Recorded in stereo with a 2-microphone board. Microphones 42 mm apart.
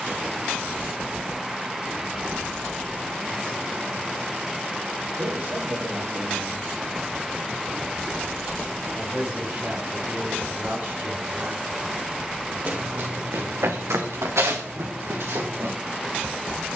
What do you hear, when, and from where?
5.2 s a man speaking: 75° right (ahead or behind), 6.5 m
8.9 s a man speaking: 55° right (ahead or behind), 4 m
12.7 s running footsteps: 40° right (ahead or behind), 1.9 m; by 15.7 s 60° right (ahead or behind), 3 m